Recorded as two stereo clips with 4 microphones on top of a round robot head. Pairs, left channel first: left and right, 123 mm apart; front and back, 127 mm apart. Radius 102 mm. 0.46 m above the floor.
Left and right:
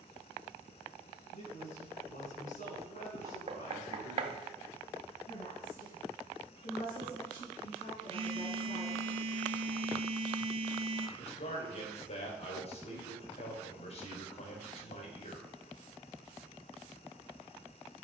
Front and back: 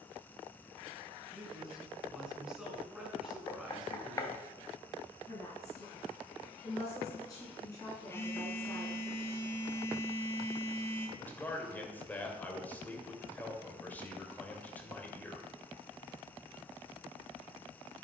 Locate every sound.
1.3 s a man speaking: 95° left, 4.5 m
3.2 s knocking: 60° right, 0.8 m
5.3 s a woman speaking: 60° left, 5 m
8.1 s a phone buzzing: 70° right, 1.0 m
11.2 s a man speaking: 70° left, 2.5 m